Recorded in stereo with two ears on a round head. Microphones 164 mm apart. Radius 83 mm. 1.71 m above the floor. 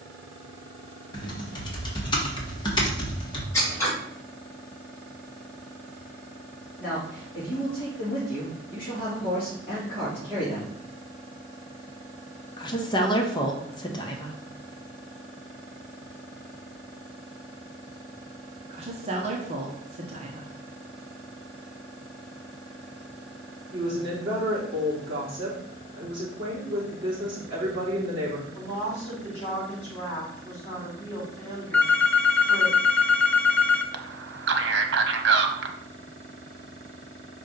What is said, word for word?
Now, if you will take them with you, you shall have a horse and cart to carry them. Got a cellar full, said Diva. Got a cellar full, said Diva. He was an inveterate old gossip, and was acquainted with the business of everybody in the neighborhood. The loss of the Joggins raft was not a real failure. For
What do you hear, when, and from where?
1.1 s typing on a keyboard: 25° left (ahead or behind), 1.5 m
3.5 s scissors: 15° left (ahead or behind), 2.5 m
6.8 s a man speaking: 10° left (ahead or behind), 3.5 m
12.6 s a woman speaking: 25° left (ahead or behind), 1.1 m
18.7 s a woman speaking: 35° right (ahead or behind), 1.1 m
23.7 s a woman speaking: 30° right (ahead or behind), 4 m
28.5 s a woman speaking: 40° left (ahead or behind), 4 m
31.7 s a phone ringing: 10° left (ahead or behind), 0.7 m
33.9 s a man speaking: 70° right (ahead or behind), 1.0 m